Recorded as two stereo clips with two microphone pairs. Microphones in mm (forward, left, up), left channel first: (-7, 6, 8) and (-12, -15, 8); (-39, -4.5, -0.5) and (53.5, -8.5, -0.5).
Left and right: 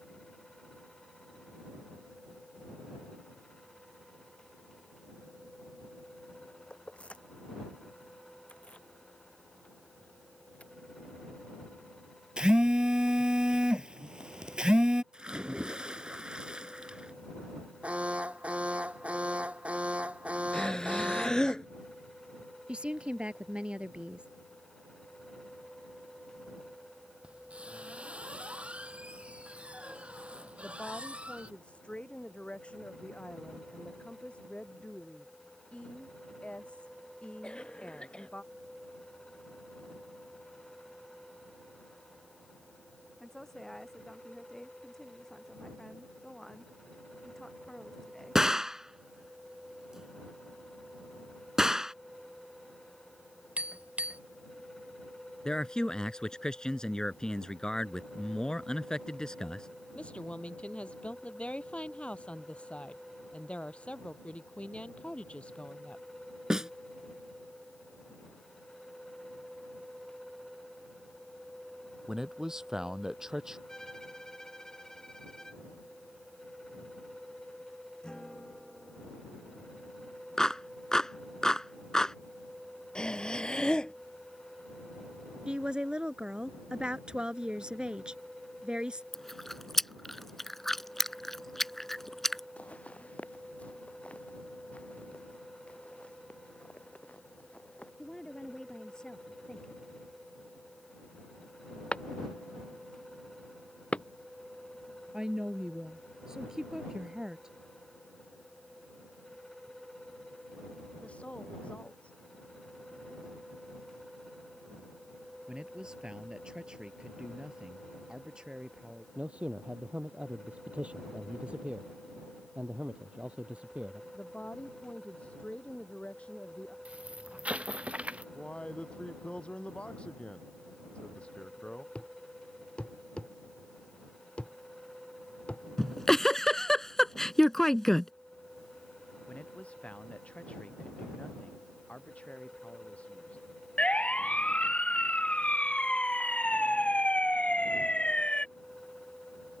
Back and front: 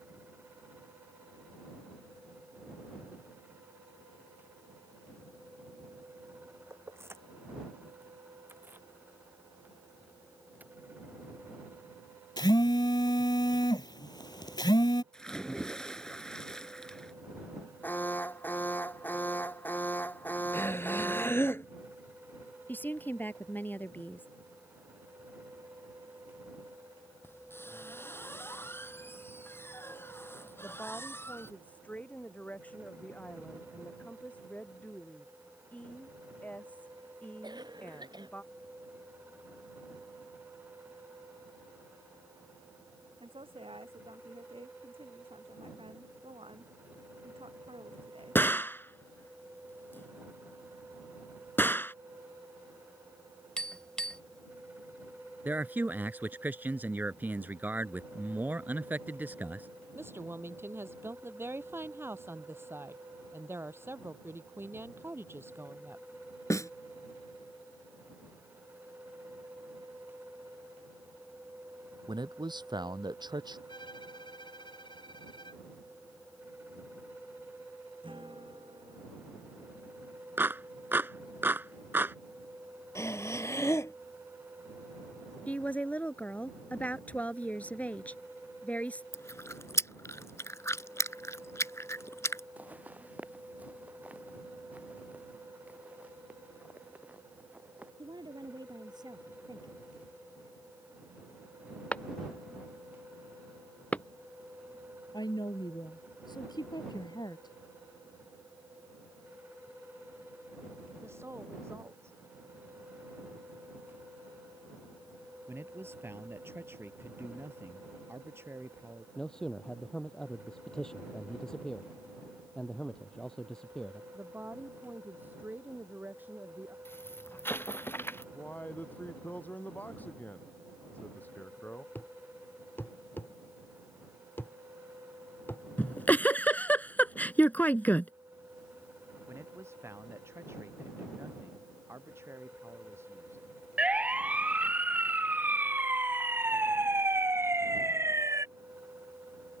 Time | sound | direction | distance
6.7 | keys jangling | 60° left | ?
12.4 | a phone buzzing | 145° right | ?
15.1 | a splash | 105° right | ?
17.8 | an alarm | 110° right | ?
20.5 | breathing | 120° left | ?
22.7 | a woman speaking | 115° right | ?
27.2 | a squeak | 120° right | ?
30.6 | a woman speaking | 105° left | ?
37.4 | a cough | 35° left | ?
43.2 | a woman speaking | 5° left | ?
48.4 | a gunshot | 140° right | ?
53.6 | tapping | 100° right | ?
55.5 | a man speaking | 55° left | ?
60.0 | a woman speaking | 60° left | ?
66.5 | a snare drum | 150° right | ?
72.1 | a man speaking | 40° right | ?
73.7 | a violin | 145° left | ?
78.0 | a guitar | 20° left | ?
80.4 | a clap | 45° left | ?
83.0 | breathing | 120° left | ?
85.5 | a woman speaking | 115° right | ?
89.1 | chewing | 145° left | ?
92.6 | footsteps | 70° left | ?
98.0 | a woman speaking | 30° left | ?
101.9 | a clap | 100° left | ?
105.1 | a woman speaking | 155° right | ?
111.0 | a woman speaking | 60° left | ?
115.5 | a man speaking | 60° right | ?
119.2 | a man speaking | 100° right | ?
124.1 | a woman speaking | 65° left | ?
126.8 | an explosion | 115° right | ?
128.3 | a man speaking | 105° left | ?
131.9 | a thud | 110° left | ?
135.8 | a giggle | 125° left | ?
139.3 | a man speaking | 60° left | ?
143.8 | a siren | 75° left | ?